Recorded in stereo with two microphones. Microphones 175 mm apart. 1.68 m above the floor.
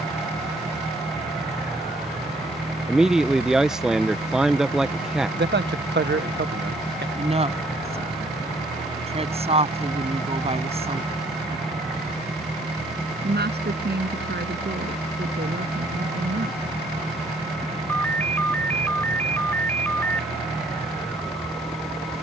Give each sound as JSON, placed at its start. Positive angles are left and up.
{"t": 2.9, "sound": "a man speaking", "side_deg": -5}
{"t": 5.4, "sound": "a man speaking", "side_deg": -80}
{"t": 7.2, "sound": "a woman speaking", "side_deg": -35}
{"t": 13.2, "sound": "a woman speaking", "side_deg": -70}
{"t": 17.9, "sound": "a ringtone", "side_deg": 10}